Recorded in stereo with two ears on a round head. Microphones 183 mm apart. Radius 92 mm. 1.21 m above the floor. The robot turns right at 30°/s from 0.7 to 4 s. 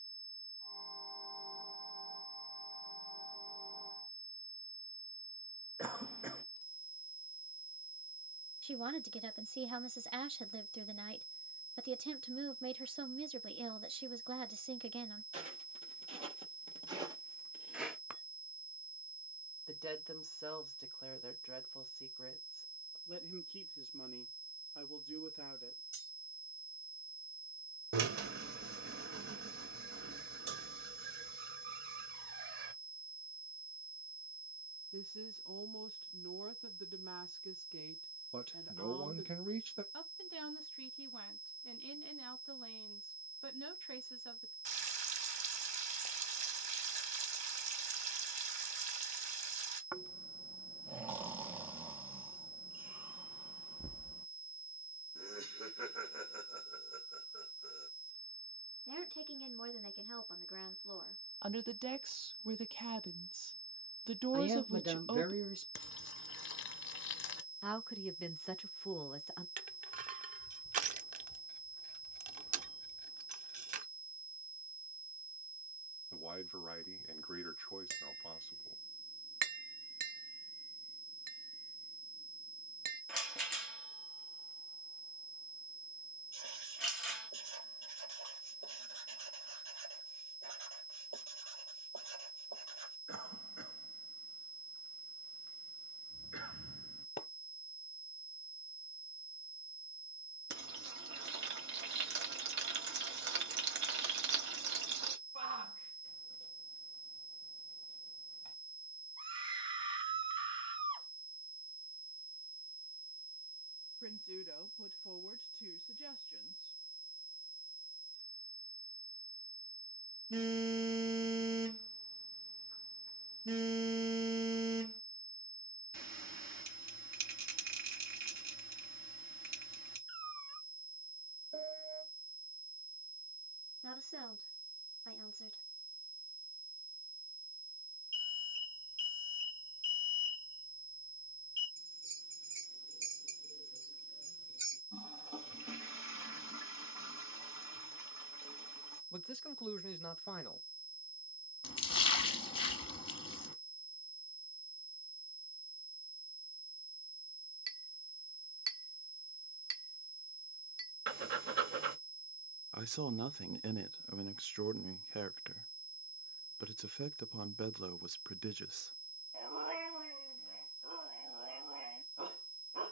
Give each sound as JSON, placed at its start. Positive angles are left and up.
{"t": 5.8, "sound": "a cough", "side_deg": -15, "distance_m": 1.7}
{"t": 8.6, "sound": "a woman speaking", "side_deg": -30, "distance_m": 0.9}
{"t": 15.3, "sound": "footsteps", "side_deg": -35, "distance_m": 2.5}
{"t": 18.1, "sound": "a chime", "side_deg": -5, "distance_m": 1.1}
{"t": 19.7, "sound": "a woman speaking", "side_deg": -20, "distance_m": 1.9}
{"t": 23.1, "sound": "a man speaking", "side_deg": -50, "distance_m": 2.5}
{"t": 25.9, "sound": "cutlery clinking", "side_deg": -70, "distance_m": 3.5}
{"t": 27.9, "sound": "a drill", "side_deg": -50, "distance_m": 0.8}
{"t": 34.9, "sound": "a woman speaking", "side_deg": -85, "distance_m": 0.9}
{"t": 38.3, "sound": "a man speaking", "side_deg": -30, "distance_m": 0.8}
{"t": 39.9, "sound": "a woman speaking", "side_deg": -70, "distance_m": 1.5}
{"t": 44.6, "sound": "frying", "side_deg": -35, "distance_m": 1.2}
{"t": 49.9, "sound": "snoring", "side_deg": -10, "distance_m": 0.6}
{"t": 55.1, "sound": "laughter", "side_deg": -25, "distance_m": 2.0}
{"t": 58.9, "sound": "a woman speaking", "side_deg": -60, "distance_m": 3.0}
{"t": 61.4, "sound": "a woman speaking", "side_deg": -30, "distance_m": 0.6}
{"t": 64.3, "sound": "a man speaking", "side_deg": -45, "distance_m": 2.5}
{"t": 65.8, "sound": "frying", "side_deg": 60, "distance_m": 0.7}
{"t": 67.6, "sound": "a woman speaking", "side_deg": 0, "distance_m": 0.6}
{"t": 69.6, "sound": "crushing", "side_deg": -35, "distance_m": 0.6}
{"t": 76.1, "sound": "a man speaking", "side_deg": -10, "distance_m": 1.6}
{"t": 77.9, "sound": "tapping", "side_deg": -45, "distance_m": 1.0}
{"t": 83.1, "sound": "a rattle", "side_deg": 0, "distance_m": 2.5}
{"t": 86.3, "sound": "writing", "side_deg": -65, "distance_m": 3.0}
{"t": 93.1, "sound": "a cough", "side_deg": -80, "distance_m": 3.0}
{"t": 97.2, "sound": "a splash", "side_deg": 35, "distance_m": 0.7}
{"t": 100.5, "sound": "frying", "side_deg": -60, "distance_m": 2.5}
{"t": 105.3, "sound": "a shout", "side_deg": -30, "distance_m": 2.5}
{"t": 109.2, "sound": "a scream", "side_deg": -25, "distance_m": 2.0}
{"t": 114.0, "sound": "a woman speaking", "side_deg": -55, "distance_m": 0.8}
{"t": 120.3, "sound": "a phone buzzing", "side_deg": -20, "distance_m": 1.4}
{"t": 125.9, "sound": "a bell", "side_deg": -50, "distance_m": 3.0}
{"t": 130.1, "sound": "a cat meowing", "side_deg": -65, "distance_m": 1.6}
{"t": 131.5, "sound": "a piano", "side_deg": -60, "distance_m": 4.0}
{"t": 133.8, "sound": "a woman speaking", "side_deg": -65, "distance_m": 3.0}
{"t": 138.1, "sound": "an alarm", "side_deg": -60, "distance_m": 4.0}
{"t": 141.8, "sound": "a bell", "side_deg": -60, "distance_m": 2.5}
{"t": 144.9, "sound": "a toilet flushing", "side_deg": -15, "distance_m": 2.0}
{"t": 149.1, "sound": "a man speaking", "side_deg": 5, "distance_m": 0.9}
{"t": 151.6, "sound": "a splash", "side_deg": 25, "distance_m": 0.9}
{"t": 157.7, "sound": "a clink", "side_deg": -75, "distance_m": 1.8}
{"t": 161.1, "sound": "breathing", "side_deg": -50, "distance_m": 1.3}
{"t": 162.7, "sound": "a man speaking", "side_deg": -50, "distance_m": 0.5}
{"t": 169.3, "sound": "a dog barking", "side_deg": -50, "distance_m": 3.0}